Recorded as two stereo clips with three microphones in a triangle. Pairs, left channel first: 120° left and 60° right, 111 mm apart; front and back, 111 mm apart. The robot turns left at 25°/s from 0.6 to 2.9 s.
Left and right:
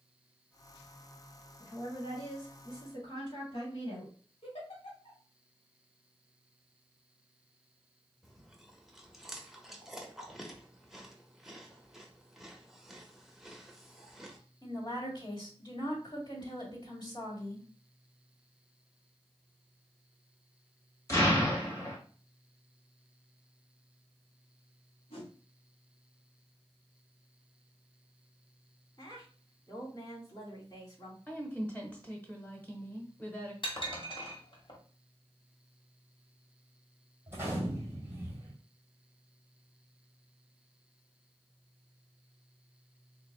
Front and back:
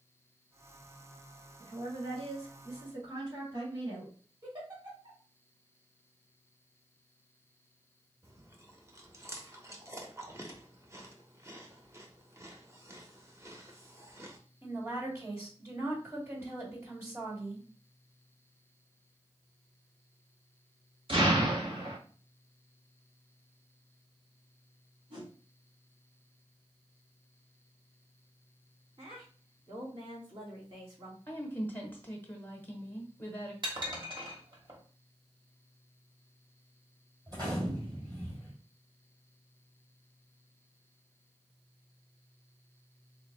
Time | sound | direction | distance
1.6 | a woman speaking | 165° left | 2.5 m
4.4 | a giggle | 135° left | 1.6 m
8.2 | chewing | 145° right | 0.7 m
14.6 | a woman speaking | 130° left | 1.8 m
21.1 | an explosion | 175° left | 1.6 m
25.1 | a whoosh | 145° left | 1.6 m
29.0 | a woman speaking | 165° left | 2 m
31.3 | a woman speaking | 55° left | 1.2 m
33.6 | dishes clattering | 145° left | 1.2 m
37.3 | a gunshot | 125° right | 2 m